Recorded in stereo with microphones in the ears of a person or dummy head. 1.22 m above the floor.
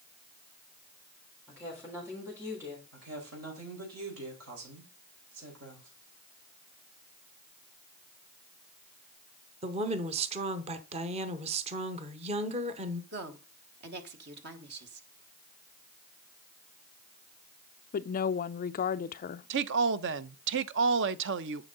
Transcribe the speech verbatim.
I care for nothing but you, dear. I care for nothing but you, dear cousin, said Ralph. The woman was strong, but Diana was stronger, younger, and... Go and execute my wishes. But no one regarded her. Take all, then. Take all, I tell you.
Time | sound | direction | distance
1.5 | a woman speaking | 15° right (ahead or behind) | 4 m
2.9 | a woman speaking | 85° right | 4.5 m
9.6 | a woman speaking | 35° right (ahead or behind) | 0.9 m
13.1 | a woman speaking | 60° right (ahead or behind) | 1.2 m
17.9 | a woman speaking | 40° left (ahead or behind) | 0.6 m
19.5 | a woman speaking | 65° right (ahead or behind) | 0.6 m